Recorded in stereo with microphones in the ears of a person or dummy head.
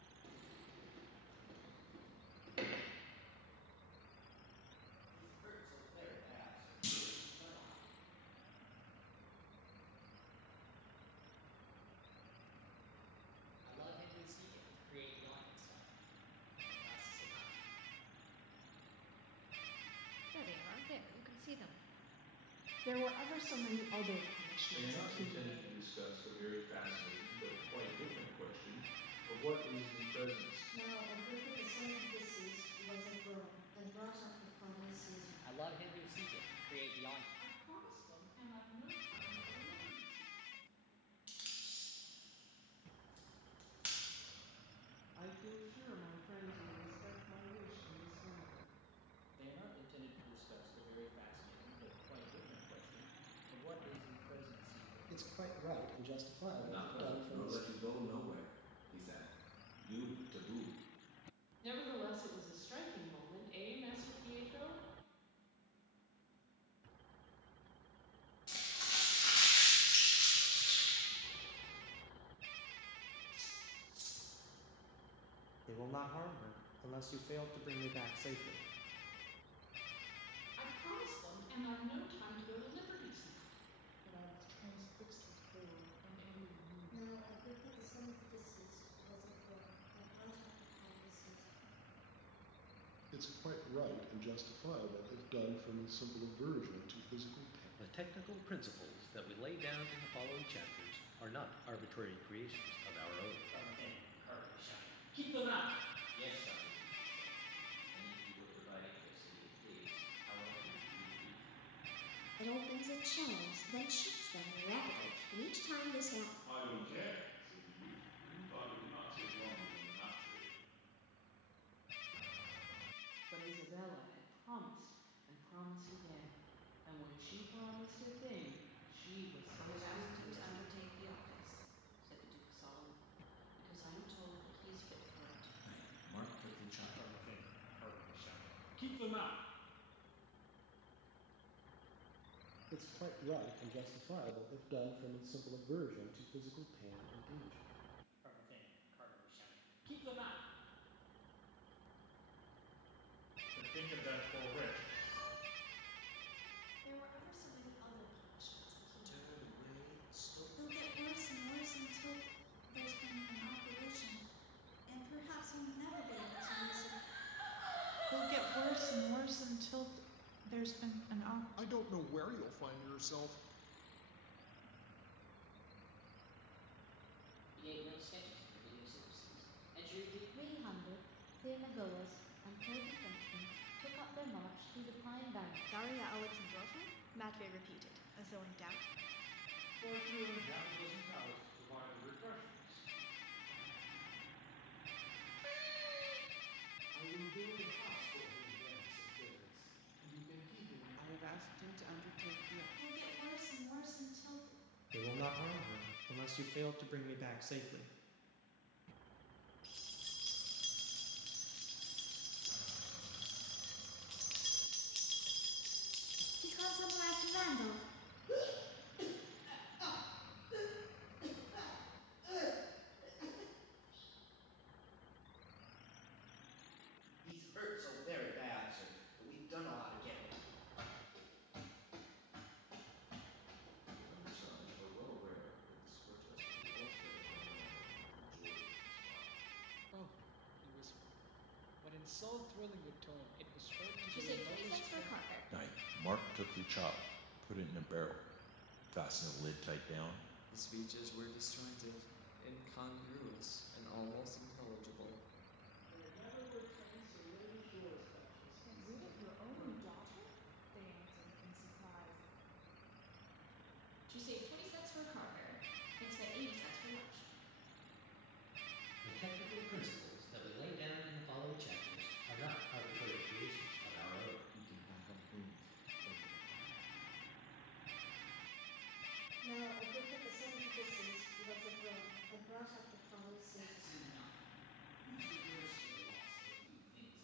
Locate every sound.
0.2 s a sliding door: 25° right (ahead or behind), 0.8 m
5.1 s a man speaking: 25° left (ahead or behind), 3.5 m
6.8 s a clunk: 40° left (ahead or behind), 1.5 m
13.6 s a man speaking: 60° right (ahead or behind), 1.4 m
20.3 s a woman speaking: 60° right (ahead or behind), 0.6 m
22.9 s a woman speaking: 20° right (ahead or behind), 0.8 m
24.7 s a man speaking: 10° right (ahead or behind), 3.5 m
30.7 s a woman speaking: 5° right (ahead or behind), 2.5 m
35.4 s a man speaking: 15° left (ahead or behind), 0.9 m
37.4 s a woman speaking: 15° left (ahead or behind), 3.5 m
41.3 s tape being pulled: 10° right (ahead or behind), 1.1 m
45.1 s a woman speaking: 25° right (ahead or behind), 0.9 m
49.4 s a man speaking: 40° right (ahead or behind), 1.1 m
55.1 s a man speaking: 45° right (ahead or behind), 1.2 m
56.6 s a man speaking: 35° right (ahead or behind), 2.0 m
61.6 s a woman speaking: 5° right (ahead or behind), 4 m
68.5 s crumpling: 20° left (ahead or behind), 1.1 m
73.3 s cutlery clinking: 60° right (ahead or behind), 0.8 m
75.7 s a man speaking: 10° left (ahead or behind), 0.6 m
80.6 s a woman speaking: 35° left (ahead or behind), 2 m
84.0 s a woman speaking: 25° right (ahead or behind), 1.5 m
86.9 s a woman speaking: 55° left (ahead or behind), 1.9 m
93.1 s a man speaking: 65° right (ahead or behind), 0.9 m
97.8 s a man speaking: 5° left (ahead or behind), 0.7 m
103.5 s a man speaking: 50° right (ahead or behind), 2 m
106.2 s a man speaking: 20° left (ahead or behind), 2.5 m
112.4 s a woman speaking: 45° left (ahead or behind), 0.6 m
116.5 s a man speaking: 40° left (ahead or behind), 3 m
123.3 s a woman speaking: 20° right (ahead or behind), 1.5 m
129.6 s a woman speaking: 25° right (ahead or behind), 2 m
135.6 s a man speaking: 70° left (ahead or behind), 0.8 m
137.0 s a man speaking: 30° left (ahead or behind), 0.9 m
142.7 s a man speaking: 45° right (ahead or behind), 0.6 m
148.2 s a man speaking: 25° right (ahead or behind), 1.4 m
153.6 s a man speaking: 30° left (ahead or behind), 1.8 m
154.9 s a cat meowing: 40° right (ahead or behind), 3 m
156.8 s a woman speaking: 80° left, 1.9 m
159.1 s a woman speaking: 80° left, 1.4 m
160.6 s a woman speaking: 60° left (ahead or behind), 1.1 m
165.9 s laughter: 15° right (ahead or behind), 1.4 m
168.1 s a woman speaking: 60° right (ahead or behind), 0.7 m
171.6 s a woman speaking: 65° left (ahead or behind), 0.5 m
177.6 s a man speaking: 15° left (ahead or behind), 2.5 m
180.3 s a woman speaking: 20° right (ahead or behind), 1.0 m
185.7 s a woman speaking: centre (ahead or behind), 0.6 m
189.8 s a man speaking: centre (ahead or behind), 4 m
195.1 s a cat meowing: 15° right (ahead or behind), 1.1 m
196.9 s a man speaking: 25° left (ahead or behind), 2.5 m
201.0 s a woman speaking: 55° right (ahead or behind), 0.8 m
202.8 s a woman speaking: 75° right (ahead or behind), 1.5 m
204.9 s a man speaking: 45° right (ahead or behind), 0.8 m
209.6 s keys jangling: centre (ahead or behind), 0.6 m
216.4 s a woman speaking: 55° left (ahead or behind), 0.6 m
218.3 s a shout: 15° left (ahead or behind), 3 m
223.8 s whispering: 45° left (ahead or behind), 0.7 m
227.2 s a man speaking: 15° left (ahead or behind), 2.5 m
230.3 s running footsteps: 20° right (ahead or behind), 2.5 m; by 234.8 s 10° right (ahead or behind), 4.5 m
234.0 s a man speaking: 75° right (ahead or behind), 1.3 m
239.9 s a man speaking: 35° right (ahead or behind), 0.7 m
244.1 s a woman speaking: 65° right (ahead or behind), 0.6 m
245.5 s a man speaking: 35° right (ahead or behind), 0.5 m
250.5 s a man speaking: 55° left (ahead or behind), 0.7 m
255.9 s a woman speaking: 35° left (ahead or behind), 2.5 m
258.6 s a woman speaking: 20° right (ahead or behind), 1.3 m
264.1 s a woman speaking: 65° right (ahead or behind), 1.4 m
269.0 s a man speaking: 40° right (ahead or behind), 4 m
274.5 s a man speaking: 20° left (ahead or behind), 0.9 m
279.4 s a woman speaking: 10° right (ahead or behind), 3.5 m
283.6 s a man speaking: 40° left (ahead or behind), 3 m